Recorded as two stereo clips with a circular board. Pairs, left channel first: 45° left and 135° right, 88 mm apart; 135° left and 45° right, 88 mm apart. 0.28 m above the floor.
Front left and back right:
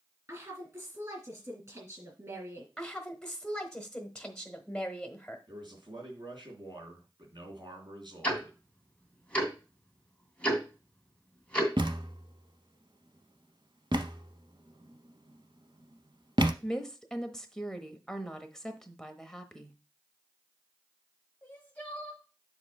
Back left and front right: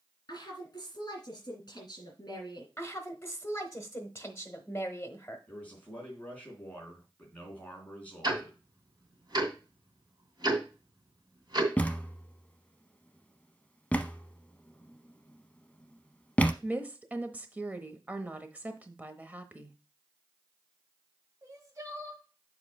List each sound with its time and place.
0.3 s a woman speaking: 175° left, 4 m
2.8 s a woman speaking: 120° left, 1.1 m
5.5 s a man speaking: 150° right, 3.5 m
8.2 s ticking: 30° right, 2.5 m
11.8 s a thud: 150° right, 0.7 m
16.6 s a woman speaking: 25° right, 0.9 m
21.4 s crying: 15° right, 1.7 m